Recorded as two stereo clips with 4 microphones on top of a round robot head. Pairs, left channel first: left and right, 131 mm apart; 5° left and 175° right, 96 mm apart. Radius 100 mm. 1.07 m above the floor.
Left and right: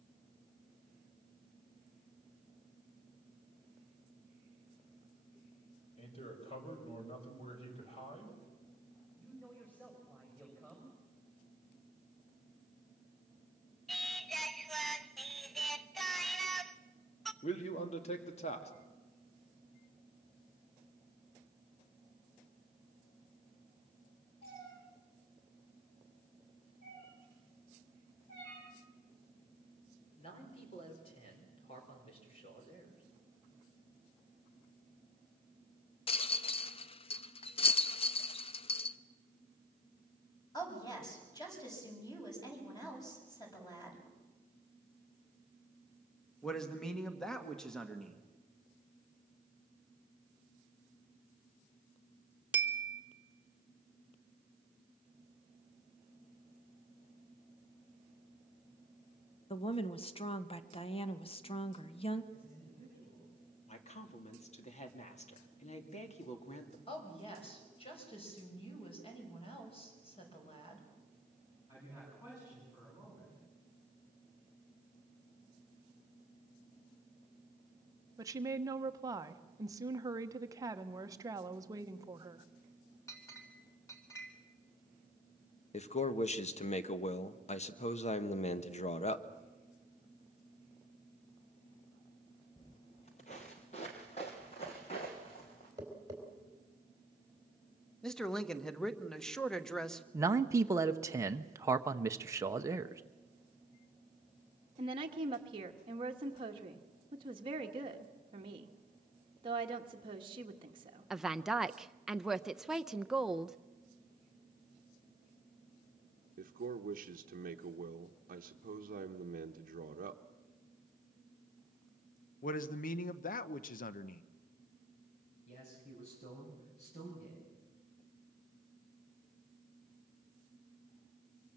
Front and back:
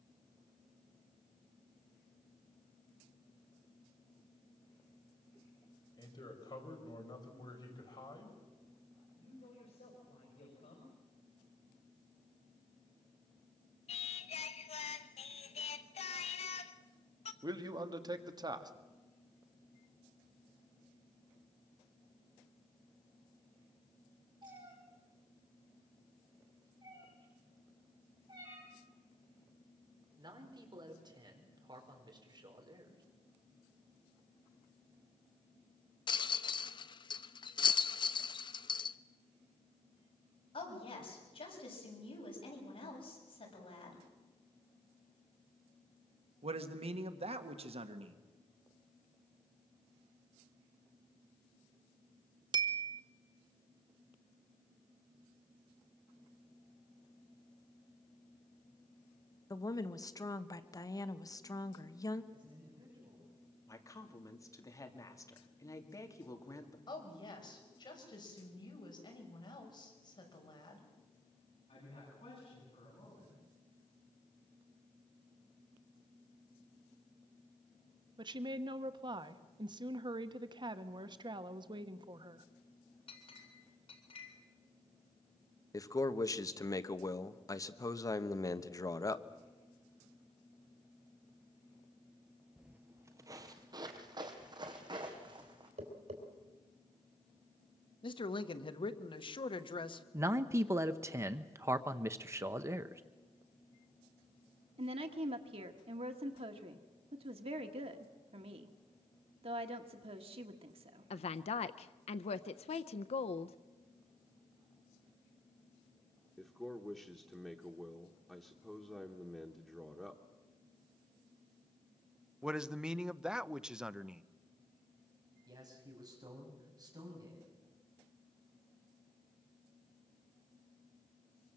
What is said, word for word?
Ain't there a cupboard nor nothing where he could hide? You know yourself why he'll come. Will you undertake the task? Nine people out of ten harp on Mister Shaw's errors. Oh yes, just as soon you as anyone else, said the lad. What is the meaning of that which is underneath? The woman was strong, but Diana was stronger. Young... My compliments to the headmaster, and I beg he will grant them. Oh yes, just as soon you as anyone else, said the lad. I do have a question for a moment. But she made no reply, and soon hurried to the cabin where Estrella was waiting for her. If Gore wishes to make a will, I suppose I am the man to draw it up. Mister Lincoln had written a short address. Nine people out of ten harp on Mister Shaw's errors. And then I came up here and wrote some poetry, which was very good for me, though I don't suppose she would think so. A Van Dyke, and worth its weight in gold. If Gore wishes to make a will, I suppose I am the man to draw it up. What is the meaning of that which is underneath? Yes, he was stone, stone dead.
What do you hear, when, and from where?
6.0 s a man speaking: 50° left, 5 m
9.2 s a man speaking: 15° left, 5.5 m
13.9 s singing: straight ahead, 1.0 m
17.4 s a man speaking: 135° left, 1.6 m
24.4 s a cat meowing: 145° left, 9.5 m
30.2 s a man speaking: 140° left, 4.5 m
36.1 s a rattle: 45° left, 0.7 m
40.5 s a woman speaking: 30° left, 7.5 m
46.4 s a man speaking: 175° left, 1.5 m
52.5 s a bell: 165° right, 1.0 m
59.5 s a woman speaking: 50° left, 1.5 m
62.3 s a man speaking: 145° left, 9 m
63.7 s a woman speaking: 60° left, 3 m
66.9 s a woman speaking: 45° left, 6 m
71.7 s a man speaking: 30° left, 9.5 m
78.2 s a woman speaking: 150° right, 1.1 m
83.1 s a clink: 20° left, 3.5 m
85.7 s a man speaking: 55° left, 1.2 m
92.6 s footsteps: 110° left, 1.1 m; by 95.7 s 145° left, 4 m
95.8 s tapping: 160° right, 3.5 m
98.0 s a man speaking: 5° left, 1.3 m
100.1 s a man speaking: 140° right, 0.8 m
104.8 s a woman speaking: 145° right, 1.4 m
111.1 s a woman speaking: 5° right, 0.5 m
116.4 s a man speaking: 90° right, 0.8 m
122.4 s a man speaking: 100° left, 0.7 m
125.5 s a man speaking: 135° left, 6 m